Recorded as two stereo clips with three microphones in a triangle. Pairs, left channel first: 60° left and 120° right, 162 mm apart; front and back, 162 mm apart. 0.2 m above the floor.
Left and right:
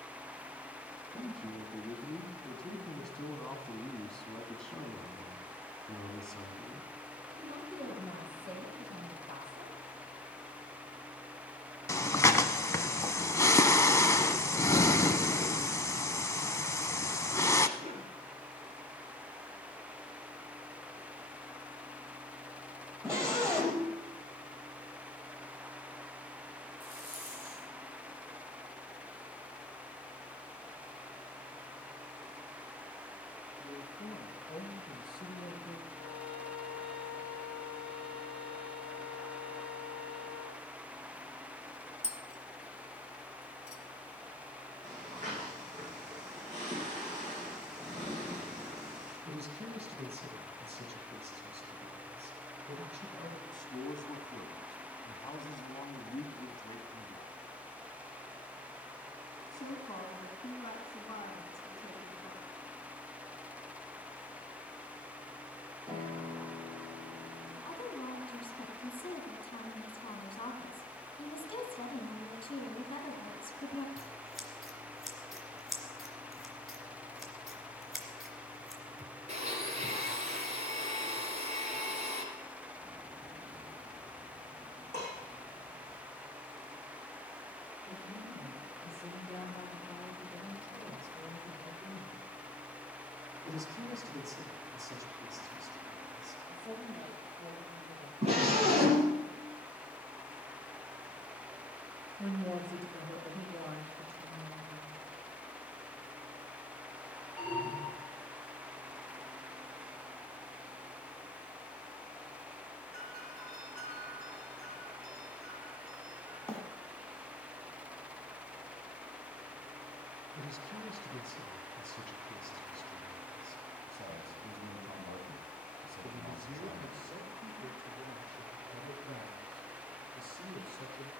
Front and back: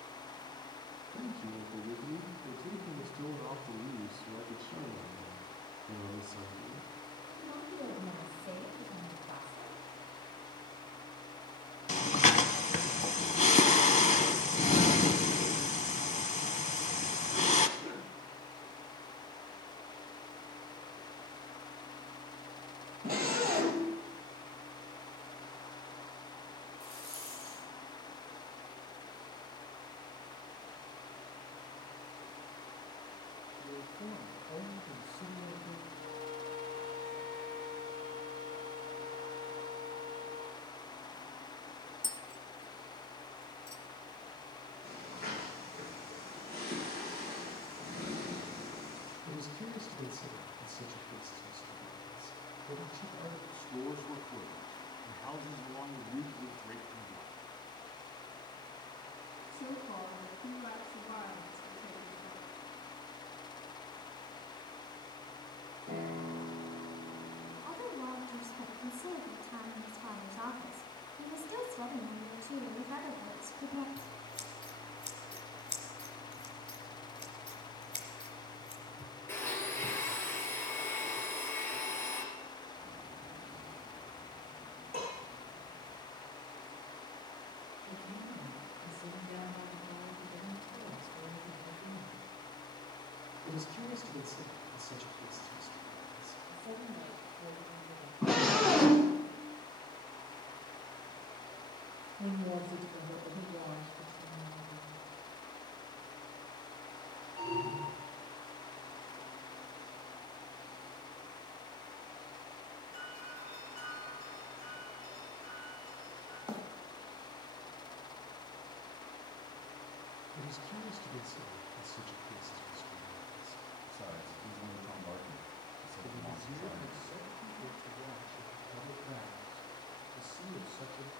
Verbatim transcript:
Thank you, Uncle Wiggily, for taking the stone off the leaves so I could shine on them when I was hungry. Non devo mai sempre come pasta. It was curious to consider that such a place as Mister Wiggins, that it should have stores were closed, and houses along the route were draped in black. So far, the few acts of violence were taken back. Although Roger spent considerable time in his father's office, he was still studying under the tutor with other books could not. It is curious to consider that such a place as Mister Wiggins. When was it ever any large between them? It is curious to consider that such a place as Mister Wiggins. Besides, he's in the Tom Barton. It is here that so people to watch and public grounds, the sea of such a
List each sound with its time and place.
1.1 s a man speaking: 145° left, 1.8 m
7.3 s a woman speaking: 140° right, 6 m
11.9 s breathing: 5° right, 0.7 m
17.8 s a cough: 140° right, 2 m
23.0 s a scream: 165° left, 4.5 m
26.8 s a rattle: 160° right, 5 m
33.6 s a man speaking: 20° left, 1.2 m
35.9 s a violin: straight behind, 8.5 m
42.0 s tapping: 105° left, 1.0 m
44.8 s breathing: 165° right, 7 m
49.2 s a man speaking: 165° right, 3 m
53.5 s a man speaking: 75° left, 1.3 m
59.5 s a woman speaking: 5° left, 2 m
65.9 s a guitar: 175° right, 8.5 m
67.7 s a woman speaking: 115° left, 1.9 m
74.0 s scissors: 150° left, 3 m
79.3 s a blender: 75° right, 2.5 m
82.8 s footsteps: 130° left, 0.7 m; by 85.9 s 135° right, 4.5 m
84.9 s dishes clattering: 165° right, 8.5 m
87.9 s a woman speaking: 170° left, 4.5 m
93.4 s a man speaking: 175° left, 3.5 m
96.5 s a woman speaking: 170° right, 3.5 m
98.2 s a scream: 90° right, 2 m
102.2 s a woman speaking: 170° left, 2 m
107.4 s an alarm: 140° left, 1.9 m
112.9 s a doorbell: 140° right, 4.5 m
116.5 s a bird: 140° left, 1.7 m
120.3 s a man speaking: 20° right, 1.3 m
123.9 s a man speaking: 105° right, 4.5 m
126.0 s a man speaking: 120° right, 3.5 m